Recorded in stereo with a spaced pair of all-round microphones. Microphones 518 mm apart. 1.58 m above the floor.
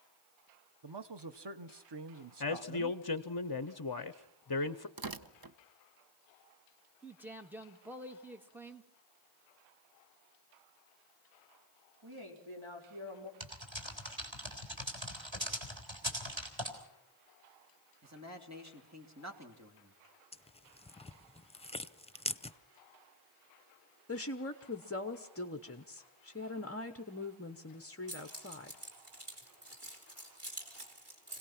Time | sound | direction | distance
0.8 | a man speaking | 50° right (ahead or behind) | 0.8 m
2.4 | a man speaking | 45° left (ahead or behind) | 0.8 m
5.0 | tearing paper | 45° right (ahead or behind) | 0.8 m
7.0 | a man speaking | 5° right (ahead or behind) | 1.6 m
12.0 | a woman speaking | 70° right (ahead or behind) | 4 m
13.4 | typing on a keyboard | 60° right (ahead or behind) | 3.5 m
18.0 | a man speaking | 30° right (ahead or behind) | 3 m
20.3 | tearing paper | 10° left (ahead or behind) | 0.6 m
24.1 | a woman speaking | 25° left (ahead or behind) | 0.9 m
28.1 | keys jangling | 75° right (ahead or behind) | 3.5 m